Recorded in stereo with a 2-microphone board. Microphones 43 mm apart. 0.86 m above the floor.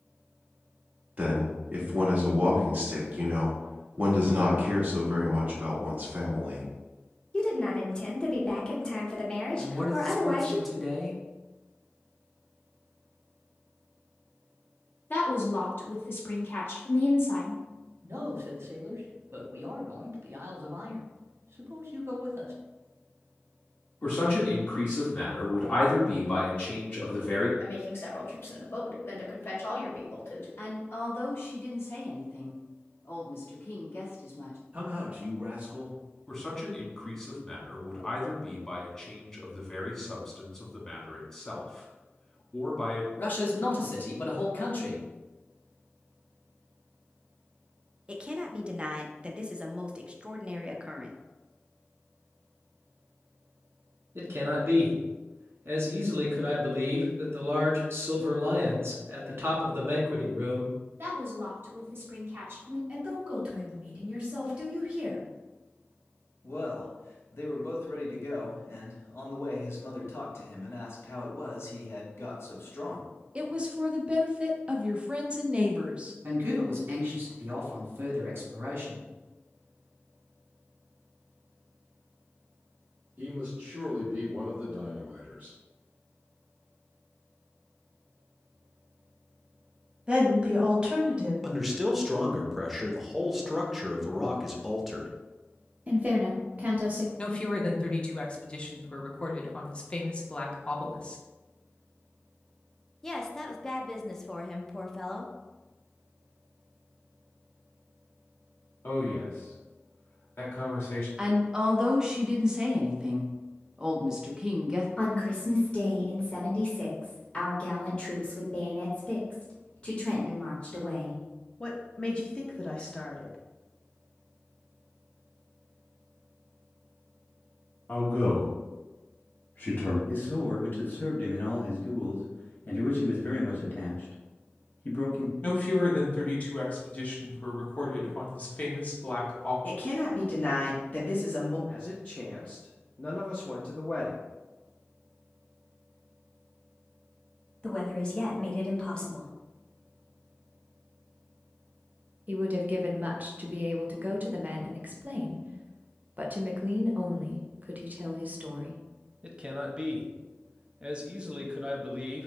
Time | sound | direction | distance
1.2 | a man speaking | 40° right (ahead or behind) | 1.4 m
7.3 | a woman speaking | 20° left (ahead or behind) | 0.9 m
9.6 | a man speaking | centre (ahead or behind) | 1.0 m
15.1 | a woman speaking | 55° left (ahead or behind) | 1.2 m
18.0 | a man speaking | 75° right (ahead or behind) | 1.2 m
24.0 | a man speaking | 40° left (ahead or behind) | 1.4 m
27.6 | a woman speaking | 65° left (ahead or behind) | 1.6 m
30.6 | a woman speaking | 60° left (ahead or behind) | 1.5 m
34.7 | a man speaking | 30° right (ahead or behind) | 1.0 m
36.3 | a man speaking | 15° left (ahead or behind) | 1.3 m
43.2 | a man speaking | 45° left (ahead or behind) | 1.1 m
48.1 | a woman speaking | 25° right (ahead or behind) | 0.5 m
54.1 | a man speaking | 70° right (ahead or behind) | 1.5 m
61.0 | a woman speaking | 55° right (ahead or behind) | 1.7 m
62.9 | a woman speaking | 25° right (ahead or behind) | 1.9 m
66.4 | a man speaking | 70° left (ahead or behind) | 1.3 m
73.3 | a woman speaking | 25° right (ahead or behind) | 0.7 m
76.2 | a man speaking | 60° right (ahead or behind) | 1.6 m
83.2 | a man speaking | 40° right (ahead or behind) | 1.1 m
90.1 | a woman speaking | 25° right (ahead or behind) | 0.9 m
91.4 | a man speaking | 5° right (ahead or behind) | 0.7 m
95.9 | a woman speaking | 35° right (ahead or behind) | 0.7 m
97.2 | a woman speaking | 25° left (ahead or behind) | 0.7 m
103.0 | a woman speaking | 10° left (ahead or behind) | 0.5 m
108.8 | a man speaking | 60° left (ahead or behind) | 1.7 m
111.2 | a woman speaking | 15° right (ahead or behind) | 0.6 m
115.0 | a woman speaking | 20° left (ahead or behind) | 1.1 m
121.6 | a woman speaking | 25° left (ahead or behind) | 0.6 m
127.9 | a man speaking | 40° left (ahead or behind) | 1.1 m
130.1 | a man speaking | 50° left (ahead or behind) | 1.3 m
135.4 | a woman speaking | 35° left (ahead or behind) | 1.1 m
139.6 | a woman speaking | 40° left (ahead or behind) | 0.9 m
141.7 | a man speaking | 25° left (ahead or behind) | 0.6 m
147.6 | a woman speaking | 20° left (ahead or behind) | 1.2 m
152.3 | a woman speaking | 40° right (ahead or behind) | 0.7 m
159.2 | a man speaking | 25° right (ahead or behind) | 0.7 m